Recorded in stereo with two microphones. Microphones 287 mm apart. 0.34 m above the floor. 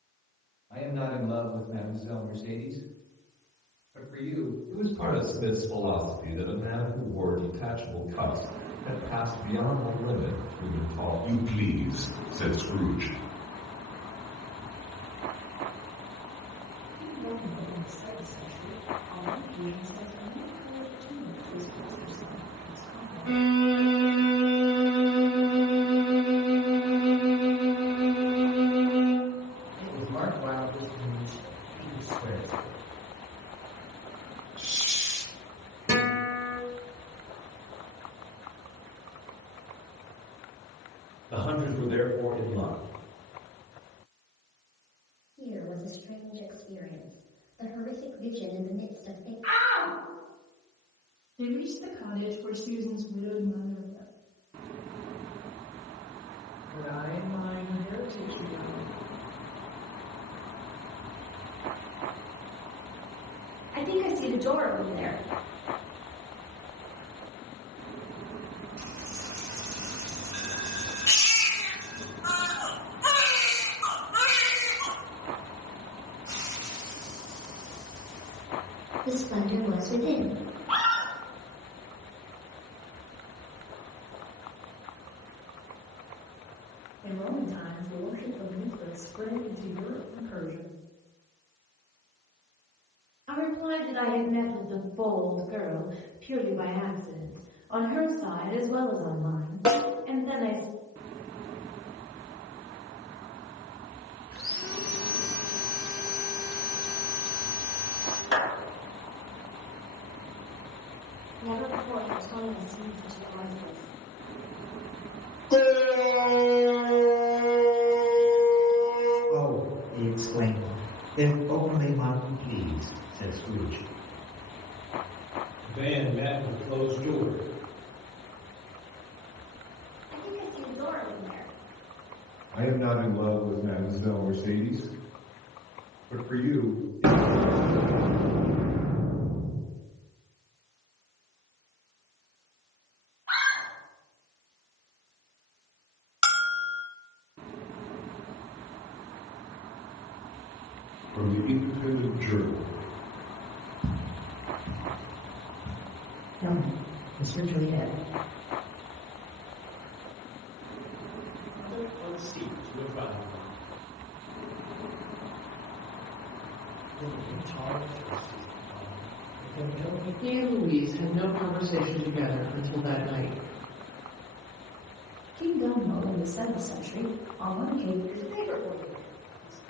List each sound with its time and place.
0.7 s a man speaking: 30° left (ahead or behind), 1.6 m
4.7 s a man speaking: 30° right (ahead or behind), 1.4 m
11.2 s a man speaking: 45° left (ahead or behind), 1.5 m
16.9 s a woman speaking: 55° right (ahead or behind), 1.7 m
23.3 s a violin: 80° right, 0.9 m
29.8 s a woman speaking: 20° right (ahead or behind), 1.6 m
34.6 s a hiss: 45° right (ahead or behind), 0.6 m
35.9 s a guitar: 10° right (ahead or behind), 1.2 m
41.3 s a man speaking: 25° left (ahead or behind), 1.2 m
45.4 s a woman speaking: 25° left (ahead or behind), 1.8 m
49.4 s a shout: 45° right (ahead or behind), 1.9 m
51.4 s a woman speaking: 15° right (ahead or behind), 1.3 m
56.7 s a woman speaking: 20° left (ahead or behind), 0.9 m
63.7 s a woman speaking: 35° right (ahead or behind), 1.5 m
68.8 s a dropped coin: 70° right (ahead or behind), 0.5 m
71.1 s a baby crying: 10° left (ahead or behind), 0.6 m
76.3 s a hiss: 15° right (ahead or behind), 0.8 m
79.0 s a woman speaking: 25° right (ahead or behind), 0.9 m
80.7 s a scream: 25° right (ahead or behind), 1.3 m
87.0 s a woman speaking: 10° right (ahead or behind), 0.9 m
93.3 s a woman speaking: 25° right (ahead or behind), 1.3 m
99.7 s a snare drum: 75° right (ahead or behind), 0.9 m
104.3 s sawing: 35° right (ahead or behind), 0.7 m
108.3 s a clap: 45° left (ahead or behind), 1.9 m
111.4 s a woman speaking: 30° right (ahead or behind), 1.2 m
115.5 s a shout: 30° left (ahead or behind), 1.2 m
119.3 s a man speaking: 40° right (ahead or behind), 1.1 m
122.2 s a man speaking: 35° left (ahead or behind), 1.7 m
125.6 s a man speaking: 25° right (ahead or behind), 1.2 m
130.1 s a woman speaking: 40° right (ahead or behind), 1.1 m
132.5 s a man speaking: 30° left (ahead or behind), 1.9 m
137.0 s an explosion: 75° right (ahead or behind), 0.8 m
143.3 s a scream: 60° right (ahead or behind), 1.5 m
146.2 s a bell: 20° right (ahead or behind), 0.5 m
151.2 s a man speaking: 35° right (ahead or behind), 1.1 m
153.8 s footsteps: 50° right (ahead or behind), 0.5 m; by 155.8 s 75° right (ahead or behind), 1.6 m
156.4 s a woman speaking: 15° left (ahead or behind), 1.2 m
161.6 s a man speaking: 25° left (ahead or behind), 1.0 m
167.0 s a man speaking: 30° left (ahead or behind), 1.2 m
170.2 s a woman speaking: 15° left (ahead or behind), 0.8 m
175.4 s a woman speaking: 20° right (ahead or behind), 1.0 m
178.0 s a woman speaking: 10° right (ahead or behind), 0.9 m